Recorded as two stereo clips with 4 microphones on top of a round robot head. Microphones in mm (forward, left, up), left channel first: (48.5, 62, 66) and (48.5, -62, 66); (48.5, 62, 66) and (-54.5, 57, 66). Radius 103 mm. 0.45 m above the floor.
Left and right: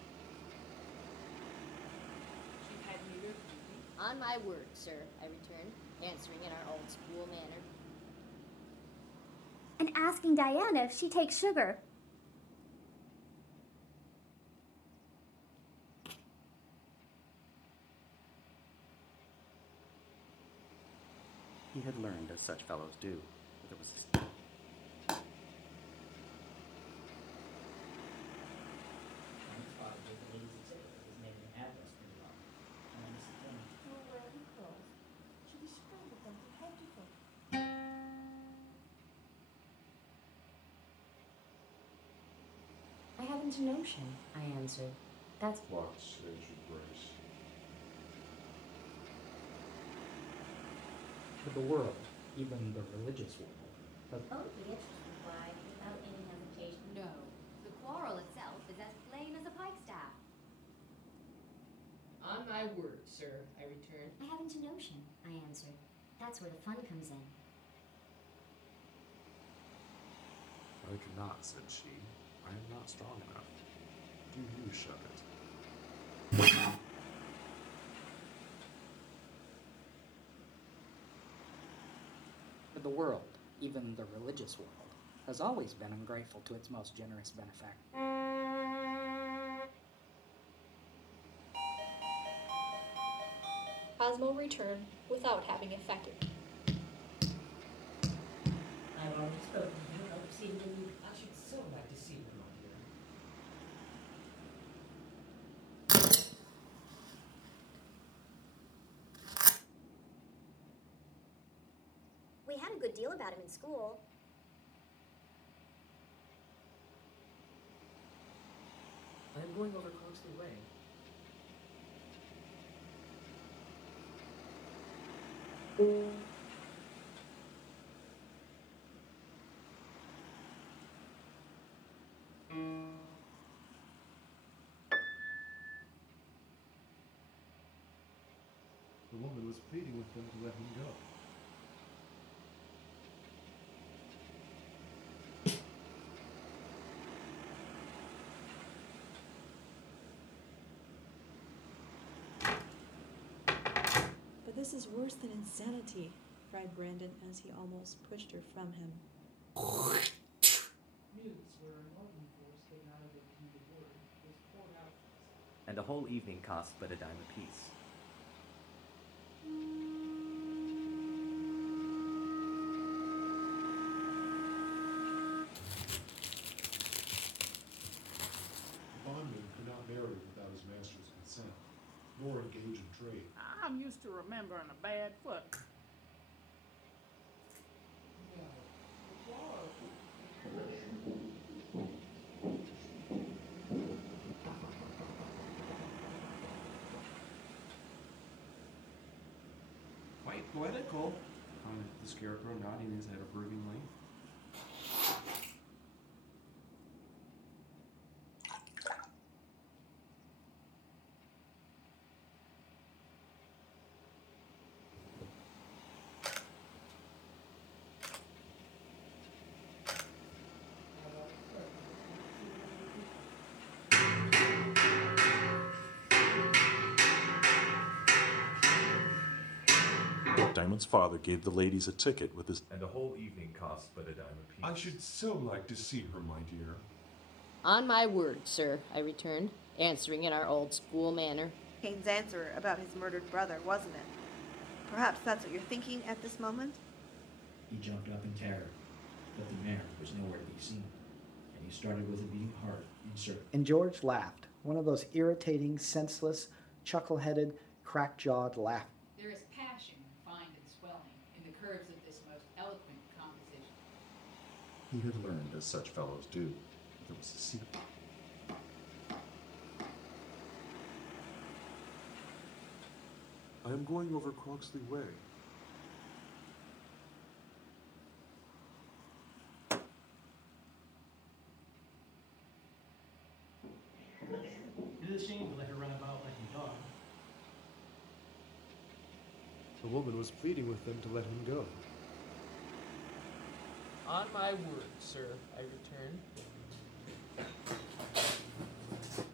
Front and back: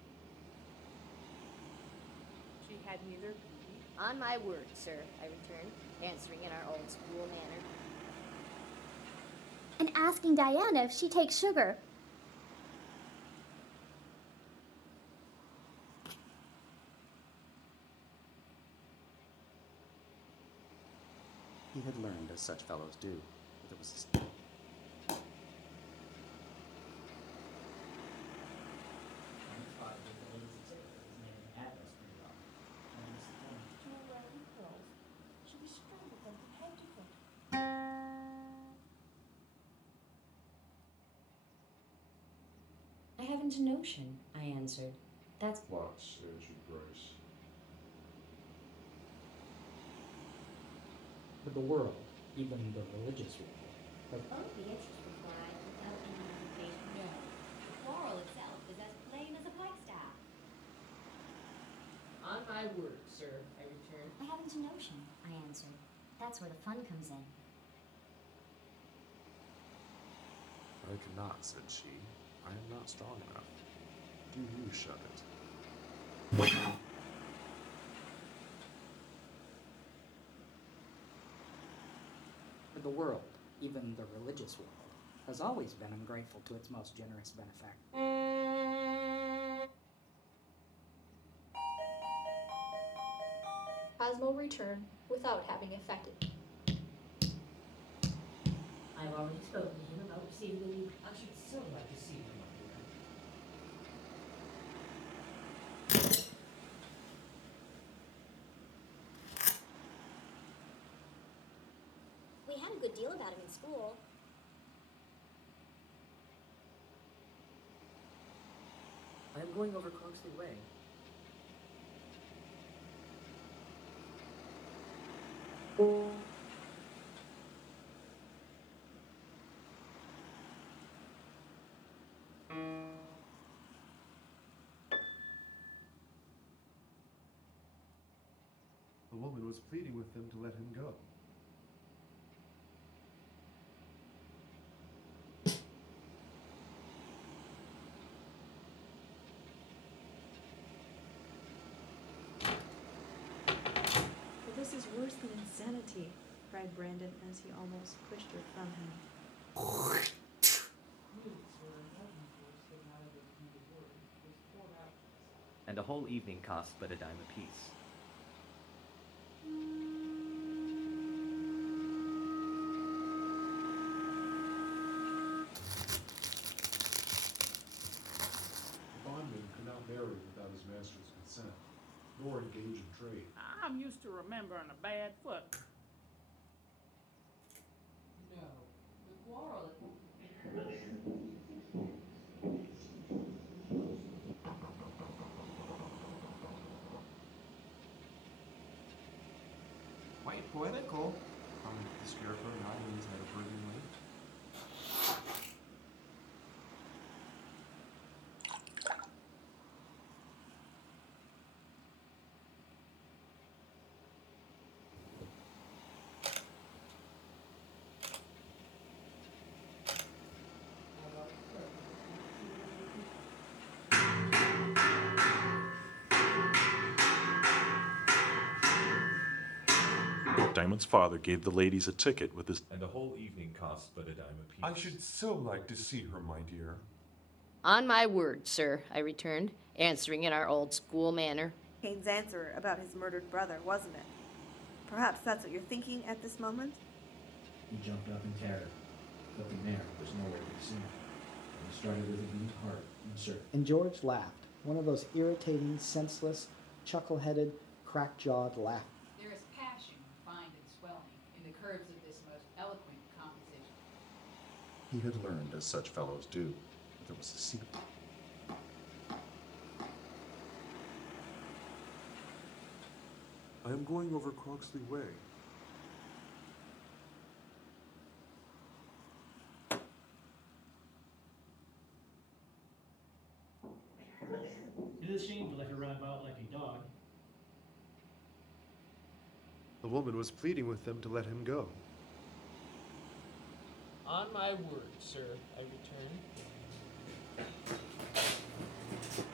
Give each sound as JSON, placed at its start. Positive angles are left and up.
{"t": 2.6, "sound": "a woman speaking", "azimuth_deg": 115, "distance_m": 2.0}
{"t": 4.0, "sound": "a woman speaking", "azimuth_deg": 130, "distance_m": 1.5}
{"t": 9.8, "sound": "a woman speaking", "azimuth_deg": 150, "distance_m": 0.9}
{"t": 16.1, "sound": "writing", "azimuth_deg": 55, "distance_m": 2.5}
{"t": 21.7, "sound": "a man speaking", "azimuth_deg": 20, "distance_m": 1.2}
{"t": 24.1, "sound": "an explosion", "azimuth_deg": -5, "distance_m": 1.7}
{"t": 29.5, "sound": "a man speaking", "azimuth_deg": -120, "distance_m": 8.5}
{"t": 33.8, "sound": "a woman speaking", "azimuth_deg": 155, "distance_m": 4.0}
{"t": 37.5, "sound": "a guitar", "azimuth_deg": 125, "distance_m": 5.5}
{"t": 43.2, "sound": "a woman speaking", "azimuth_deg": -165, "distance_m": 2.5}
{"t": 45.7, "sound": "a man speaking", "azimuth_deg": -135, "distance_m": 3.0}
{"t": 51.4, "sound": "a man speaking", "azimuth_deg": -175, "distance_m": 2.0}
{"t": 54.3, "sound": "a woman speaking", "azimuth_deg": -145, "distance_m": 4.5}
{"t": 56.8, "sound": "a woman speaking", "azimuth_deg": 180, "distance_m": 4.0}
{"t": 62.2, "sound": "a woman speaking", "azimuth_deg": -100, "distance_m": 7.5}
{"t": 64.2, "sound": "a woman speaking", "azimuth_deg": 130, "distance_m": 4.5}
{"t": 70.8, "sound": "a man speaking", "azimuth_deg": 145, "distance_m": 1.6}
{"t": 76.3, "sound": "a guitar", "azimuth_deg": -90, "distance_m": 0.9}
{"t": 82.7, "sound": "a man speaking", "azimuth_deg": -45, "distance_m": 1.6}
{"t": 87.9, "sound": "a violin", "azimuth_deg": 165, "distance_m": 0.9}
{"t": 91.5, "sound": "a ringtone", "azimuth_deg": -105, "distance_m": 5.0}
{"t": 94.0, "sound": "a woman speaking", "azimuth_deg": -50, "distance_m": 1.9}
{"t": 96.2, "sound": "tapping", "azimuth_deg": -175, "distance_m": 2.5}
{"t": 98.9, "sound": "a woman speaking", "azimuth_deg": -100, "distance_m": 6.5}
{"t": 101.0, "sound": "a man speaking", "azimuth_deg": -135, "distance_m": 10.0}
{"t": 105.9, "sound": "tearing paper", "azimuth_deg": -35, "distance_m": 1.1}
{"t": 112.5, "sound": "a woman speaking", "azimuth_deg": 25, "distance_m": 2.5}
{"t": 119.3, "sound": "a man speaking", "azimuth_deg": 115, "distance_m": 3.5}
{"t": 125.8, "sound": "a piano", "azimuth_deg": 115, "distance_m": 2.0}
{"t": 132.5, "sound": "a piano", "azimuth_deg": 110, "distance_m": 2.0}
{"t": 134.9, "sound": "a piano", "azimuth_deg": 10, "distance_m": 1.4}
{"t": 139.1, "sound": "a man speaking", "azimuth_deg": 110, "distance_m": 3.0}
{"t": 145.5, "sound": "a snare drum", "azimuth_deg": 55, "distance_m": 2.0}
{"t": 152.4, "sound": "a cupboard door", "azimuth_deg": 25, "distance_m": 1.9}
{"t": 154.4, "sound": "a woman speaking", "azimuth_deg": -95, "distance_m": 1.6}
{"t": 159.6, "sound": "throat clearing", "azimuth_deg": -125, "distance_m": 1.1}
{"t": 161.1, "sound": "a woman speaking", "azimuth_deg": -120, "distance_m": 9.5}
{"t": 165.7, "sound": "a man speaking", "azimuth_deg": 60, "distance_m": 1.2}
{"t": 169.4, "sound": "a flute", "azimuth_deg": -135, "distance_m": 1.5}
{"t": 175.6, "sound": "a crack", "azimuth_deg": 130, "distance_m": 0.9}
{"t": 178.9, "sound": "a man speaking", "azimuth_deg": -115, "distance_m": 7.0}
{"t": 183.4, "sound": "a woman speaking", "azimuth_deg": -130, "distance_m": 1.4}
{"t": 185.5, "sound": "a crack", "azimuth_deg": -160, "distance_m": 2.5}
{"t": 188.2, "sound": "a woman speaking", "azimuth_deg": -135, "distance_m": 9.0}
{"t": 189.8, "sound": "footsteps", "azimuth_deg": -150, "distance_m": 4.0}
{"t": 194.4, "sound": "knocking", "azimuth_deg": -100, "distance_m": 9.5}
{"t": 200.2, "sound": "a man speaking", "azimuth_deg": 130, "distance_m": 4.0}
{"t": 204.5, "sound": "a zipper", "azimuth_deg": -140, "distance_m": 7.0}
{"t": 208.4, "sound": "dripping", "azimuth_deg": 145, "distance_m": 0.9}
{"t": 215.0, "sound": "a camera shutter", "azimuth_deg": 175, "distance_m": 1.5}
{"t": 220.9, "sound": "a woman speaking", "azimuth_deg": -100, "distance_m": 10.0}
{"t": 223.9, "sound": "hammering", "azimuth_deg": -105, "distance_m": 5.0}
{"t": 230.6, "sound": "a man speaking", "azimuth_deg": 110, "distance_m": 0.9}
{"t": 232.7, "sound": "a man speaking", "azimuth_deg": 170, "distance_m": 3.0}
{"t": 234.6, "sound": "a man speaking", "azimuth_deg": 115, "distance_m": 3.5}
{"t": 237.6, "sound": "a woman speaking", "azimuth_deg": 85, "distance_m": 0.8}
{"t": 241.8, "sound": "a woman speaking", "azimuth_deg": 20, "distance_m": 1.3}
{"t": 247.7, "sound": "a man speaking", "azimuth_deg": -120, "distance_m": 7.0}
{"t": 253.5, "sound": "a man speaking", "azimuth_deg": -5, "distance_m": 1.0}
{"t": 259.2, "sound": "a woman speaking", "azimuth_deg": -130, "distance_m": 7.0}
{"t": 264.9, "sound": "a man speaking", "azimuth_deg": 95, "distance_m": 3.0}
{"t": 267.7, "sound": "chopping", "azimuth_deg": -120, "distance_m": 4.5}
{"t": 273.6, "sound": "a man speaking", "azimuth_deg": 50, "distance_m": 1.8}
{"t": 279.7, "sound": "a microwave", "azimuth_deg": -45, "distance_m": 0.5}
{"t": 283.6, "sound": "footsteps", "azimuth_deg": 85, "distance_m": 1.2}
{"t": 285.0, "sound": "a man speaking", "azimuth_deg": -170, "distance_m": 5.0}
{"t": 289.8, "sound": "a man speaking", "azimuth_deg": 100, "distance_m": 1.0}
{"t": 294.1, "sound": "a woman speaking", "azimuth_deg": 35, "distance_m": 2.5}
{"t": 296.4, "sound": "running footsteps", "azimuth_deg": -140, "distance_m": 5.0}